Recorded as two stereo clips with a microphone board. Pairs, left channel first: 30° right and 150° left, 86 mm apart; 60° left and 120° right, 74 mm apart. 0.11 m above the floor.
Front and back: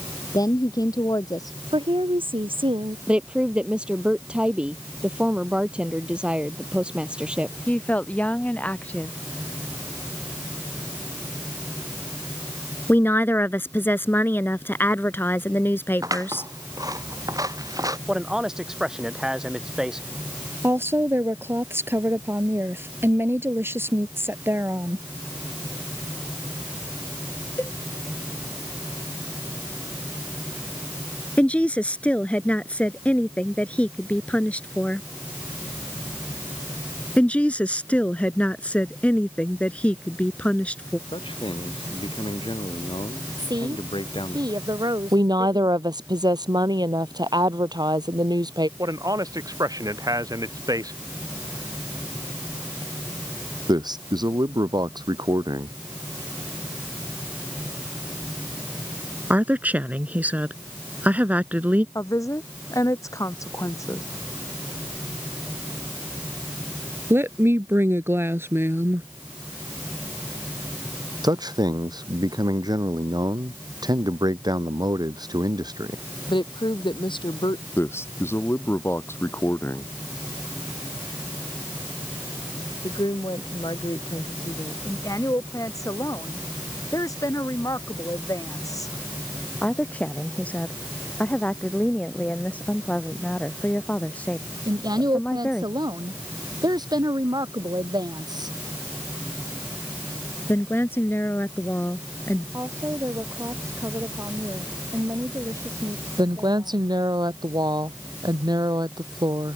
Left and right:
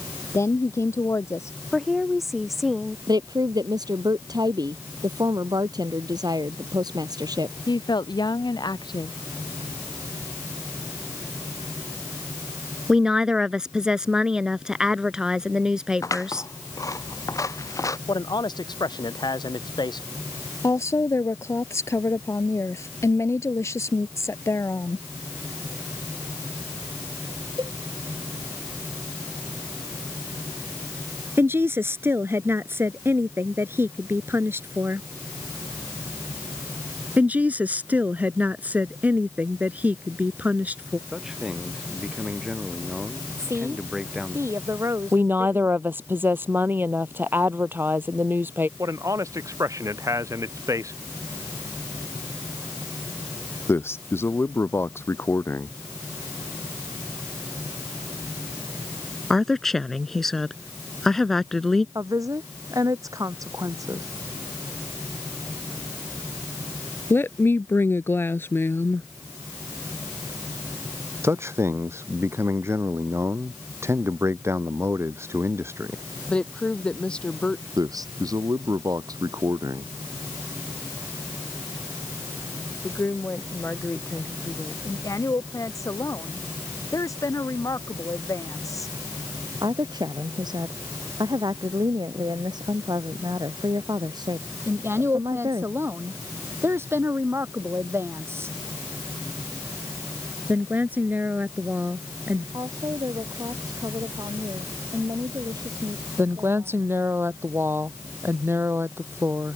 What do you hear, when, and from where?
0.3 s a woman speaking: 10° left
1.7 s a woman speaking: 155° left
3.1 s a woman speaking: 135° right
7.7 s a woman speaking: 45° left
12.9 s a woman speaking: 55° right
16.0 s scissors: 105° left
18.1 s a man speaking: 65° left
20.6 s a woman speaking: 95° left
27.6 s a cowbell: 95° right
31.4 s a woman speaking: 95° right
37.2 s a woman speaking: 85° right
41.1 s a man speaking: 35° right
43.4 s a woman speaking: 170° right
45.1 s a woman speaking: straight behind
48.8 s a man speaking: 165° right
53.7 s a man speaking: 115° left
59.3 s a woman speaking: 140° left
62.0 s a woman speaking: 80° right
67.1 s a woman speaking: 100° left
71.2 s a man speaking: 175° right
76.3 s a woman speaking: 15° right
77.8 s a man speaking: 90° right
82.8 s a woman speaking: straight ahead
84.8 s a woman speaking: 20° left
89.6 s a woman speaking: 105° right
94.7 s a woman speaking: 175° right
100.5 s a woman speaking: 75° right
102.5 s a woman speaking: 150° right
106.2 s a woman speaking: 175° right